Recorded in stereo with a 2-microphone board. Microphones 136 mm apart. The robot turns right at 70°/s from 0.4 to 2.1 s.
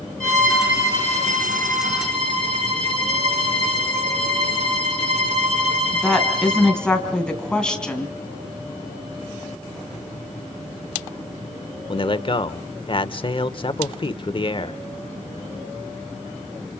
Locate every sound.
0.2 s a violin: 175° left, 6 m; by 6.8 s 65° right, 6 m
5.9 s a woman speaking: 5° left (ahead or behind), 3.5 m
11.9 s a man speaking: 40° left (ahead or behind), 1.4 m